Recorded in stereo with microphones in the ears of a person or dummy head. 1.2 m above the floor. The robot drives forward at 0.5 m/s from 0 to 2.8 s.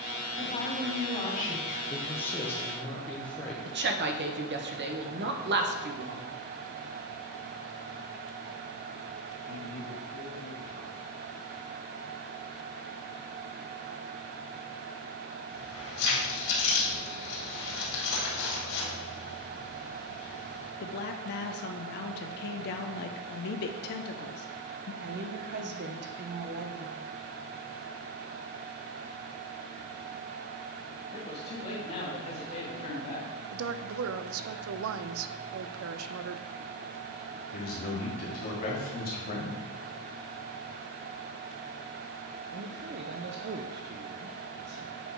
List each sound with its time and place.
0.4 s a woman speaking: 45° left (ahead or behind), 2.5 m; by 1.8 s 35° left (ahead or behind), 3 m
1.9 s a man speaking: 15° left (ahead or behind), 0.6 m; by 3.5 s 10° left (ahead or behind), 0.9 m
3.6 s a woman speaking: 50° right (ahead or behind), 0.9 m
9.5 s a man speaking: 75° left (ahead or behind), 2 m
15.5 s keys jangling: 80° left, 2.5 m
20.8 s a woman speaking: 55° left (ahead or behind), 0.6 m
25.0 s a woman speaking: 50° right (ahead or behind), 0.8 m
31.1 s a man speaking: 30° left (ahead or behind), 1.8 m
33.5 s a woman speaking: 70° right (ahead or behind), 0.5 m
37.5 s a man speaking: 50° left (ahead or behind), 2.0 m
42.5 s a man speaking: 45° right (ahead or behind), 0.5 m